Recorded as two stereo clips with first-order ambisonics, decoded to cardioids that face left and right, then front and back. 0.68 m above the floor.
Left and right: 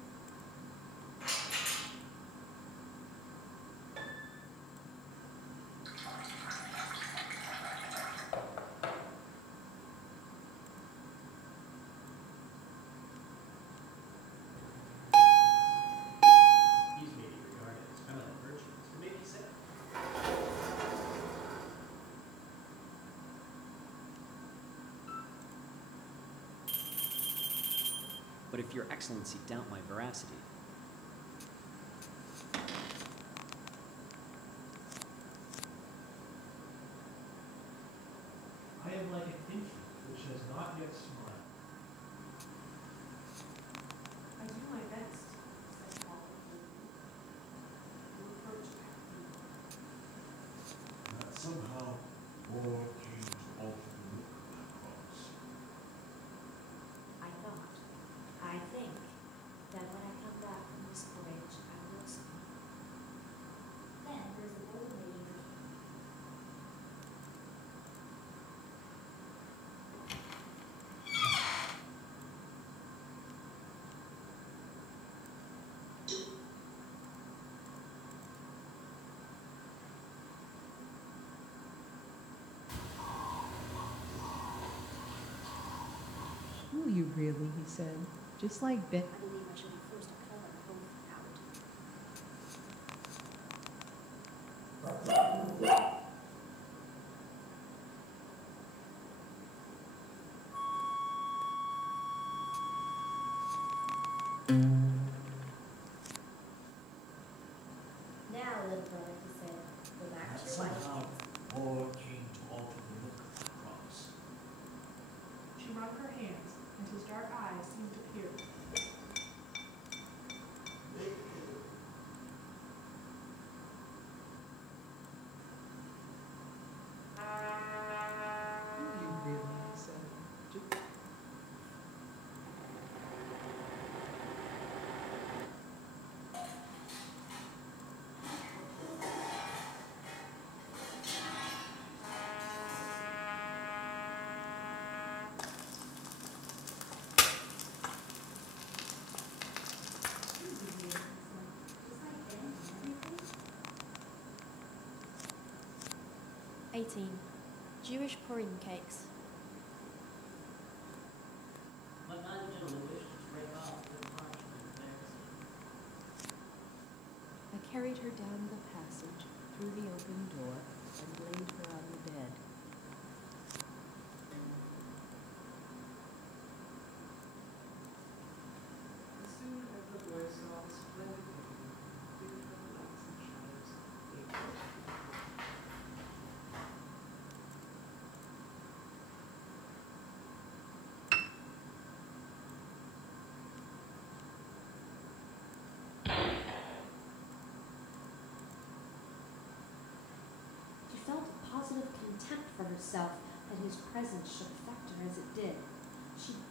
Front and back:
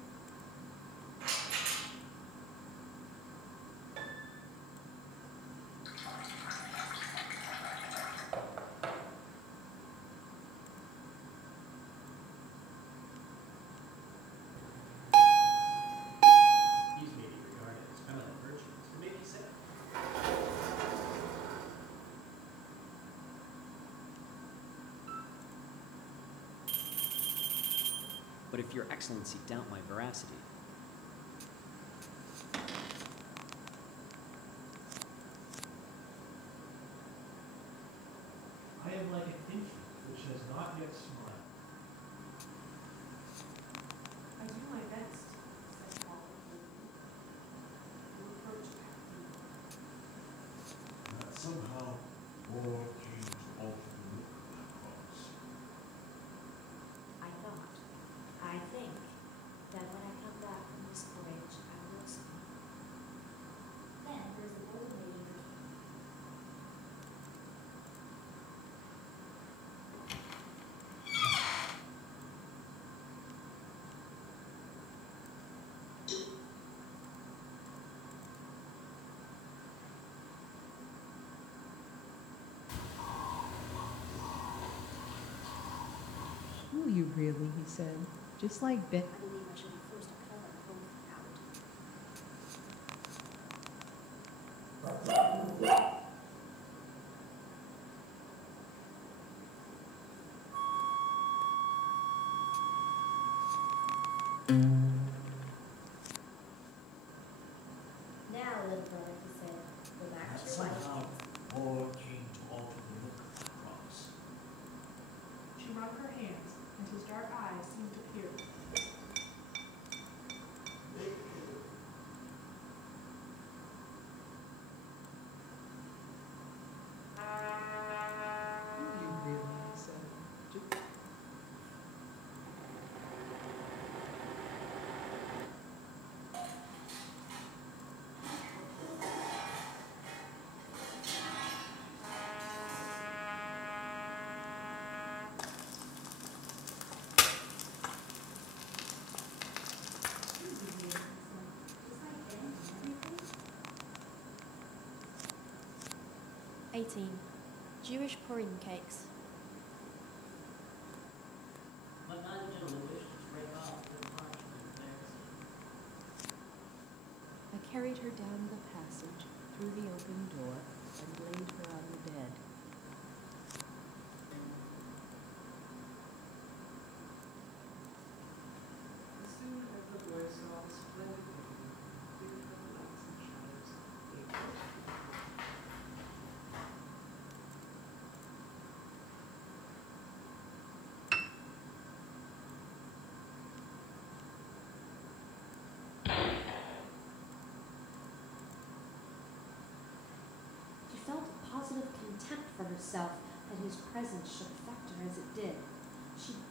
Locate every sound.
1.2 s a rattle: 175° left, 9.5 m
4.0 s a piano: 155° right, 3 m
5.8 s a running tap: 20° right, 5.5 m
8.3 s knocking: 120° left, 2.5 m
14.6 s a bell: 150° right, 2.5 m
16.9 s a man speaking: 155° left, 9 m
19.5 s a sliding door: 160° right, 1.2 m
25.1 s a piano: 165° left, 4.5 m
26.7 s a bell: 165° right, 0.5 m
28.5 s a man speaking: 20° right, 1.0 m
32.5 s a cupboard door: 120° right, 1.2 m
38.8 s a man speaking: 165° right, 6.5 m
44.4 s a woman speaking: 175° left, 5.5 m
51.0 s a man speaking: 30° right, 4.5 m
57.2 s a woman speaking: 25° left, 3 m
64.0 s a woman speaking: 175° left, 6 m
69.9 s a squeak: 40° left, 0.8 m
76.1 s a cowbell: 40° right, 5 m
82.7 s a bird: 20° left, 5 m
86.7 s a woman speaking: straight ahead, 0.6 m
89.1 s a woman speaking: 60° right, 1.9 m
94.8 s a dog barking: 155° right, 4 m
100.5 s a flute: 175° left, 0.5 m
104.5 s a guitar: 10° left, 1.1 m
108.3 s a woman speaking: straight ahead, 3 m
110.2 s a man speaking: 15° right, 4.5 m
115.6 s a woman speaking: 15° right, 5.5 m
118.4 s a clink: 145° left, 1.6 m
120.9 s a blender: 25° left, 5.5 m
127.2 s a trumpet: 20° left, 3.5 m
128.8 s a woman speaking: 15° right, 2.5 m
130.7 s boiling: 135° right, 1.7 m
136.3 s dishes clattering: 155° left, 4 m
142.0 s a trumpet: 80° left, 0.9 m
145.4 s frying: 40° left, 1.5 m
150.4 s a woman speaking: 155° left, 8.5 m
156.7 s a woman speaking: 175° left, 0.6 m
162.1 s a man speaking: 10° left, 7 m
167.5 s a woman speaking: 145° left, 1.0 m
174.3 s a guitar: 10° left, 3 m
179.2 s a woman speaking: 175° right, 9 m
184.3 s footsteps: 15° left, 7 m; by 186.8 s straight ahead, 4 m
191.1 s a piano: 110° right, 0.6 m
196.1 s a gunshot: straight ahead, 3 m
200.9 s a woman speaking: 90° left, 1.5 m